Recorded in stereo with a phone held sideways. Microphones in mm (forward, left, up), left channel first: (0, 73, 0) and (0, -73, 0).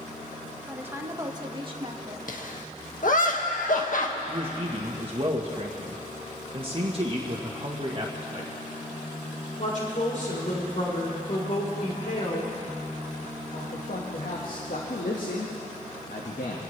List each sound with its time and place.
0.7 s a woman speaking: 10° right (ahead or behind), 1.4 m; by 2.2 s 45° right (ahead or behind), 2 m
2.3 s laughter: 65° left (ahead or behind), 1.8 m
4.3 s a man speaking: 40° right (ahead or behind), 1.4 m
9.6 s a woman speaking: 60° left (ahead or behind), 4 m
13.5 s a man speaking: 75° left (ahead or behind), 1.6 m